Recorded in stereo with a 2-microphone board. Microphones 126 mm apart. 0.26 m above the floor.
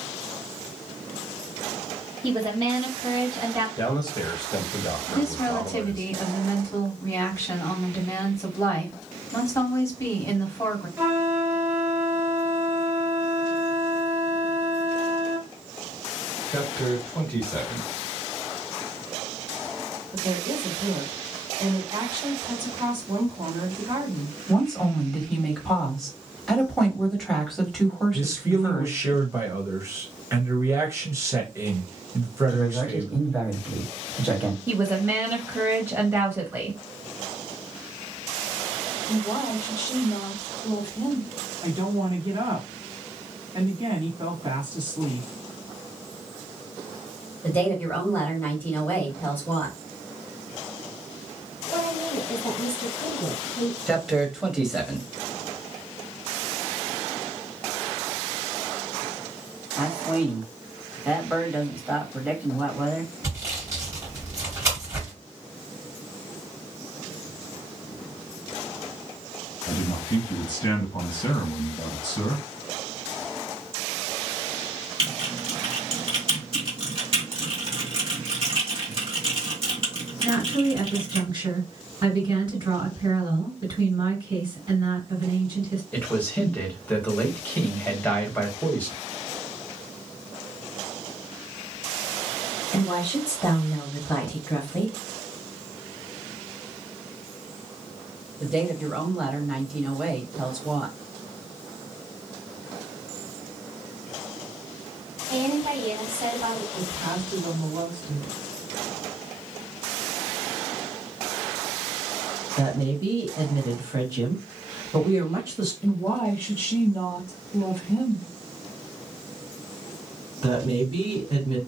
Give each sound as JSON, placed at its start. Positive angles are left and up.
{"t": 2.2, "sound": "a woman speaking", "side_deg": -35, "distance_m": 1.7}
{"t": 3.8, "sound": "a man speaking", "side_deg": 30, "distance_m": 1.1}
{"t": 5.1, "sound": "a woman speaking", "side_deg": 25, "distance_m": 1.3}
{"t": 11.0, "sound": "a flute", "side_deg": -20, "distance_m": 0.8}
{"t": 16.5, "sound": "a man speaking", "side_deg": 15, "distance_m": 1.5}
{"t": 20.1, "sound": "a woman speaking", "side_deg": -40, "distance_m": 1.9}
{"t": 24.5, "sound": "a woman speaking", "side_deg": 0, "distance_m": 1.4}
{"t": 28.1, "sound": "a man speaking", "side_deg": -25, "distance_m": 1.0}
{"t": 32.5, "sound": "a man speaking", "side_deg": -15, "distance_m": 1.4}
{"t": 34.7, "sound": "a woman speaking", "side_deg": -20, "distance_m": 1.2}
{"t": 39.1, "sound": "a woman speaking", "side_deg": 25, "distance_m": 1.1}
{"t": 41.6, "sound": "a woman speaking", "side_deg": -40, "distance_m": 1.6}
{"t": 47.4, "sound": "a woman speaking", "side_deg": 15, "distance_m": 1.4}
{"t": 51.7, "sound": "a woman speaking", "side_deg": 15, "distance_m": 1.5}
{"t": 53.9, "sound": "a man speaking", "side_deg": -5, "distance_m": 0.9}
{"t": 59.8, "sound": "a man speaking", "side_deg": -10, "distance_m": 1.0}
{"t": 63.2, "sound": "sawing", "side_deg": -25, "distance_m": 1.7}
{"t": 69.7, "sound": "a man speaking", "side_deg": 40, "distance_m": 1.1}
{"t": 75.0, "sound": "typing on a keyboard", "side_deg": -45, "distance_m": 2.0}
{"t": 80.2, "sound": "a woman speaking", "side_deg": -35, "distance_m": 2.5}
{"t": 85.9, "sound": "a man speaking", "side_deg": 15, "distance_m": 1.3}
{"t": 92.7, "sound": "a woman speaking", "side_deg": 25, "distance_m": 1.2}
{"t": 98.4, "sound": "a woman speaking", "side_deg": -5, "distance_m": 0.9}
{"t": 105.3, "sound": "a woman speaking", "side_deg": -45, "distance_m": 2.5}
{"t": 106.7, "sound": "a woman speaking", "side_deg": -35, "distance_m": 2.0}
{"t": 112.6, "sound": "a woman speaking", "side_deg": -30, "distance_m": 1.3}
{"t": 115.8, "sound": "a woman speaking", "side_deg": 15, "distance_m": 1.2}
{"t": 120.4, "sound": "a woman speaking", "side_deg": -40, "distance_m": 2.0}